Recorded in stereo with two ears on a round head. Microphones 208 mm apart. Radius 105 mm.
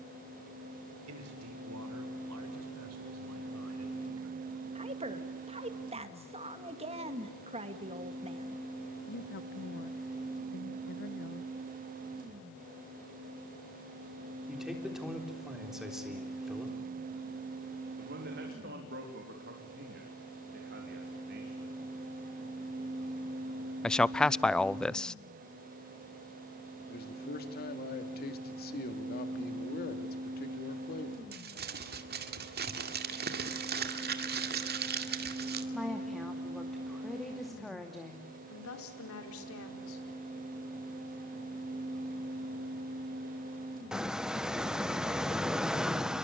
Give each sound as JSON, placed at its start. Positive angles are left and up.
{"t": 1.1, "sound": "a man speaking", "side_deg": -75, "distance_m": 6.0}
{"t": 4.8, "sound": "a woman speaking", "side_deg": -30, "distance_m": 2.5}
{"t": 9.1, "sound": "a woman speaking", "side_deg": 55, "distance_m": 1.1}
{"t": 14.5, "sound": "a man speaking", "side_deg": 0, "distance_m": 3.5}
{"t": 18.0, "sound": "a man speaking", "side_deg": -50, "distance_m": 3.5}
{"t": 23.8, "sound": "a man speaking", "side_deg": 5, "distance_m": 0.5}
{"t": 26.9, "sound": "a man speaking", "side_deg": 50, "distance_m": 2.5}
{"t": 31.3, "sound": "crumpling", "side_deg": -50, "distance_m": 2.0}
{"t": 35.7, "sound": "a woman speaking", "side_deg": 0, "distance_m": 2.5}
{"t": 38.5, "sound": "a woman speaking", "side_deg": 65, "distance_m": 4.5}
{"t": 43.9, "sound": "a squeak", "side_deg": -5, "distance_m": 0.5}